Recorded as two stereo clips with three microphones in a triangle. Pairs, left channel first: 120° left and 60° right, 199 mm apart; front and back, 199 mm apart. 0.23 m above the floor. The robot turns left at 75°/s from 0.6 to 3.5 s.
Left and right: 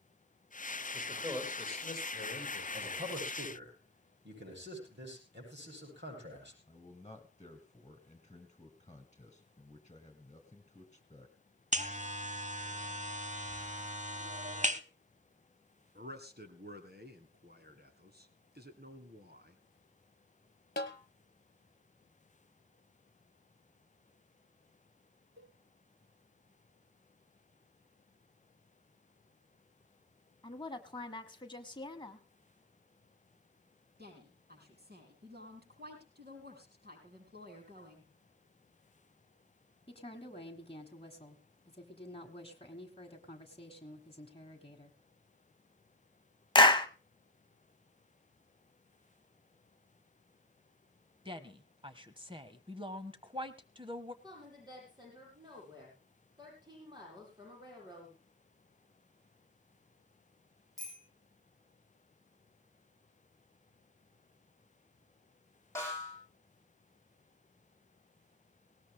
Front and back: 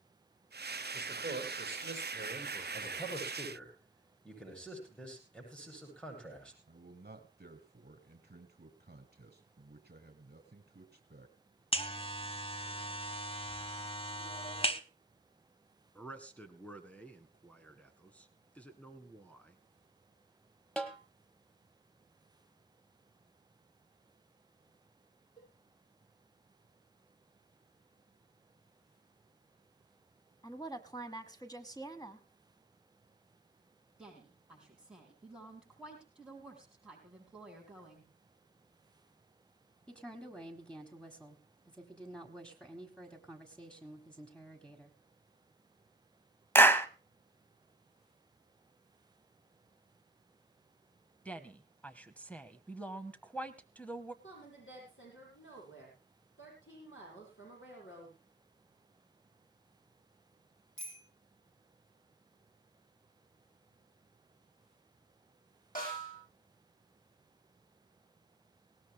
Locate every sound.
0.9 s a man speaking: 125° right, 6.5 m; by 2.6 s 110° left, 6.5 m
2.7 s a man speaking: 30° right, 8.5 m; by 6.6 s 85° right, 8.5 m
6.7 s a man speaking: 175° right, 1.8 m
11.7 s a buzzer: 45° right, 0.7 m
15.9 s a man speaking: 85° right, 2.0 m
20.8 s a snare drum: 85° left, 1.6 m
25.4 s a cowbell: 65° right, 8 m
30.4 s a woman speaking: 65° left, 1.5 m
34.0 s a woman speaking: 95° right, 7.5 m
39.9 s a woman speaking: 80° left, 1.7 m
46.5 s a clap: 70° left, 0.9 m
51.2 s a woman speaking: 75° right, 1.2 m
54.2 s a woman speaking: 10° left, 8 m
60.8 s a bicycle bell: 10° left, 5.5 m
65.8 s a snare drum: 45° left, 8.5 m